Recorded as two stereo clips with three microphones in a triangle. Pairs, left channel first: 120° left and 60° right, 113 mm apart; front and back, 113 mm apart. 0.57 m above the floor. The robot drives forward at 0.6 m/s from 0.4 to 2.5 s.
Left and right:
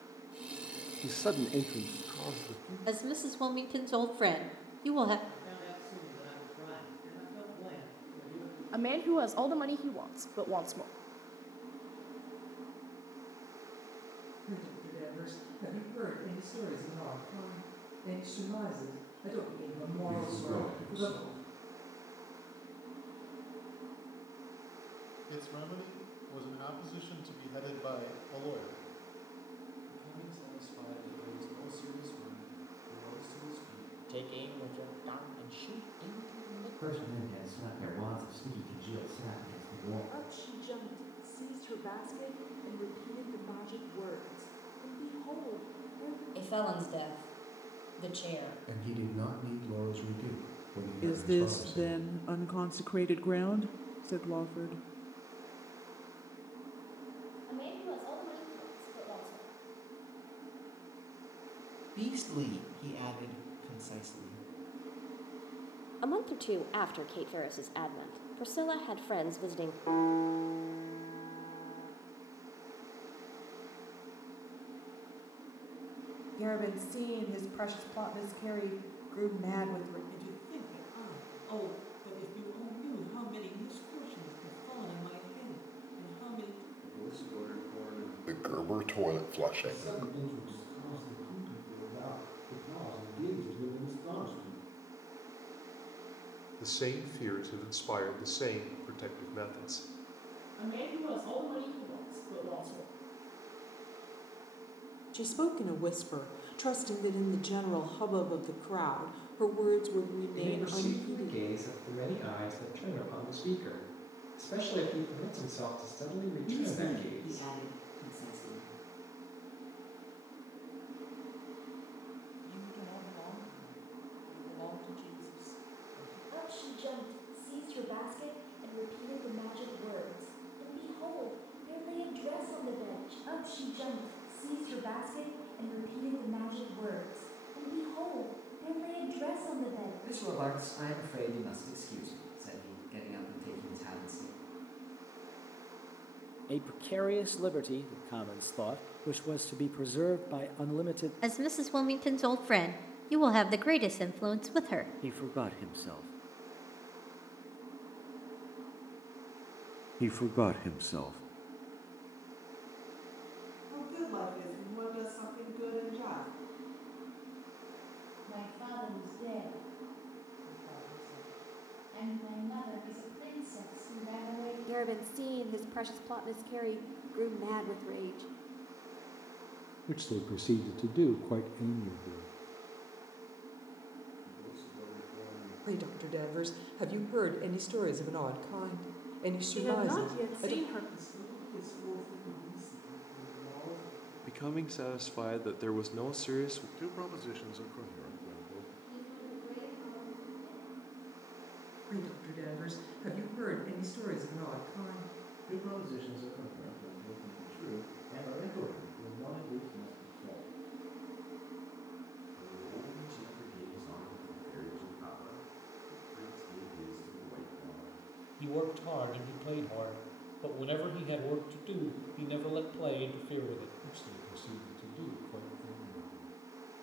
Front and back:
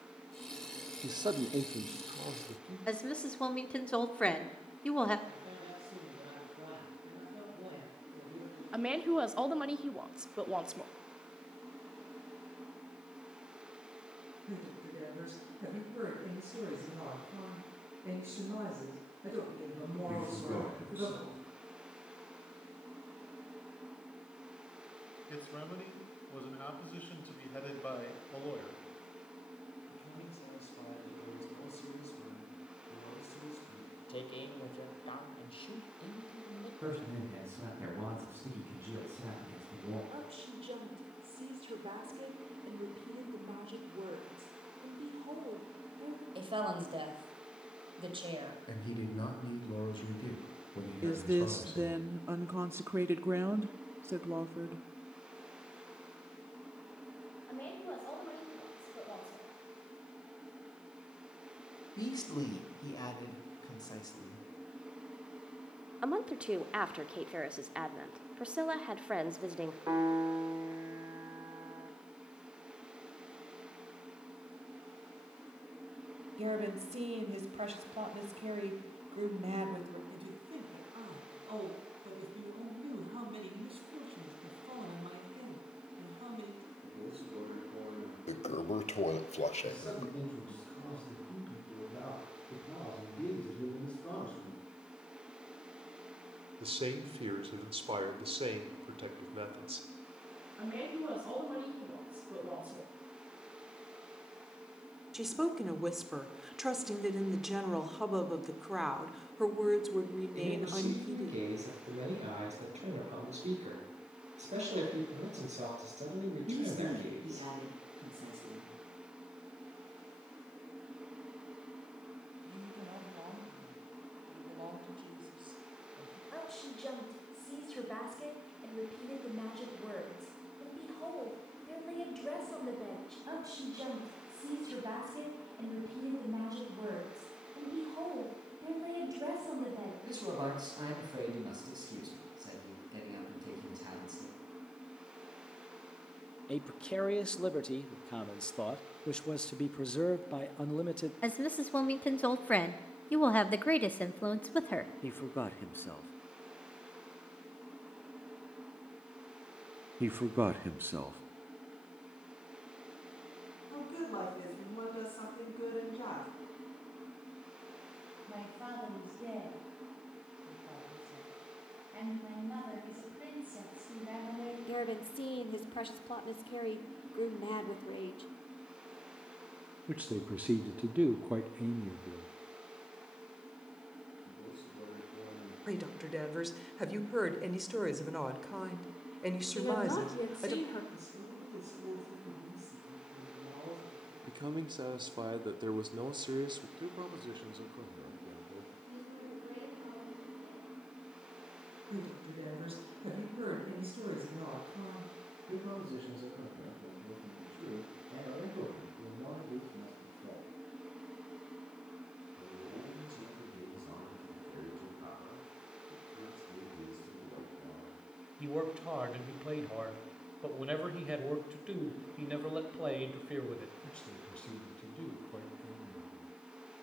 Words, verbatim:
His sudden entrance caused the... As Missus Wilmington's old friend, you will have... A man who has all the money he wants, but wants more. Commanders, having heard any stories of our kind, any surmises, I don't believe the morals were... Its remedy was an opposition to be headed by a lawyer. Becoming satisfied that there was no serious wound, he rose to his feet, take aim with a gun, and shoot into the person who had slapped their wads of sticky congealed sap against the wall. Up she jumped, seized her basket, and repeated the magic words. And behold, a felon's death. The chair. And he did not need Laura's rebuke. Is this, then, unconsecrated ground? Said Lawford. Beastly, he added concisely. A month or two after Kate Ferris's advent, Priscilla had friends visiting. Garabin, seeing his precious plot miscarried, grew mad with rage. And to think that I, oh, that if you all knew how many misfortunes have fallen on my head, and how many... The Gerber toilet flushing. The same fears have inspired the same protective methods. A man who has all the money he wants, but wants more. She spoke in a whisper, trusting that in the general hubbub of the crowd, her words would remain unheeded. Gaze of the many eyes that turn upon the speaker, especially if he permits himself to steadily return that gaze. He added concisely. You do not belong to me. You belong to Jesus. Up she jumped, seized her basket, and repeated the magic words. And behold, there lay a dress on the bench. Up she jumped, seized her basket, and repeated the magic words. And behold, there lay a dress on the bench. Miss Robarts, I am afraid you must excuse me, said he, getting up and taking his hat and stick. A precarious liberty, the Commons thought, which was to be preserved by unlimited... As Missus Wilmington's old friend, you will have the greatest influence with her. He forgot himself. He forgot himself. How good life is when one does something good and just. My father is dead, he thought himself, and my mother is a princess who ran away. Garabin, seeing his precious plot miscarried, grew mad with rage. Which they proceeded to do quite amiably. Pray, Doctor Danvers, have you heard any stories of an odd kind? Any surmises? I have not yet seen her. Becoming satisfied that there was no serious... Two propositions of coherent example. Pray, Doctor Danvers, have you heard any stories of an odd kind? Two propositions of coherent example can be true and are echoing when knowledge must be told. He worked hard and he played hard, but whenever he had work to do, he never let play interfere with it. Which they proceeded to do quite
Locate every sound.
1.0 s a man speaking: 155° right, 0.8 m; by 2.8 s 170° right, 1.5 m
2.9 s a woman speaking: 75° right, 1.2 m
5.3 s a man speaking: 140° right, 8.5 m
8.7 s a woman speaking: 100° right, 0.8 m
14.5 s a woman speaking: 120° right, 7 m
20.1 s a man speaking: 105° right, 7.5 m
25.3 s a man speaking: 75° left, 3 m
29.9 s a man speaking: 20° right, 5 m
34.1 s a man speaking: 30° right, 2.5 m
36.8 s a man speaking: 110° right, 6 m
40.1 s a woman speaking: 170° left, 2 m
46.4 s a woman speaking: 145° left, 3 m
48.7 s a man speaking: 40° right, 2.5 m
51.0 s a woman speaking: 155° left, 0.7 m
57.5 s a woman speaking: 70° left, 3 m
62.0 s a man speaking: 50° right, 2 m
66.0 s a woman speaking: 105° left, 1.0 m
69.9 s a piano: 125° left, 1.7 m
76.4 s a woman speaking: straight behind, 2.5 m
80.1 s a man speaking: 150° left, 4.5 m
86.8 s a man speaking: 150° right, 6 m
88.3 s a toilet flushing: 15° left, 0.7 m
89.6 s a man speaking: 80° right, 8 m
96.6 s a man speaking: 170° left, 2.0 m
100.6 s a woman speaking: 105° right, 7 m
105.1 s a woman speaking: 95° left, 1.7 m
110.3 s a man speaking: 175° right, 8.5 m
116.5 s a man speaking: 160° left, 9.5 m
122.5 s a woman speaking: 140° left, 3.5 m
126.3 s a woman speaking: 85° right, 3 m
133.3 s a woman speaking: 125° right, 4 m
140.0 s a man speaking: 130° right, 5 m
146.5 s a man speaking: 70° left, 0.6 m
151.2 s a woman speaking: 45° left, 0.7 m
155.0 s a man speaking: 20° right, 0.6 m
160.0 s a man speaking: 145° left, 0.6 m
163.7 s a woman speaking: 35° right, 6 m
168.3 s a man speaking: 105° right, 3.5 m
174.7 s a woman speaking: 15° right, 1.4 m
179.9 s a man speaking: 115° left, 0.9 m
184.2 s a man speaking: 40° right, 5.5 m
185.7 s a woman speaking: 90° right, 1.6 m
189.6 s a woman speaking: 50° left, 1.7 m
190.9 s a woman speaking: straight behind, 8 m
194.2 s a man speaking: 160° right, 1.0 m
196.8 s a man speaking: 155° right, 1.4 m
198.9 s a woman speaking: 165° left, 7 m
201.9 s a woman speaking: 145° right, 6.5 m
205.5 s a man speaking: 145° right, 8 m
212.4 s a man speaking: 140° right, 8 m
218.4 s a man speaking: 100° left, 2.5 m
223.8 s a man speaking: 80° left, 2.5 m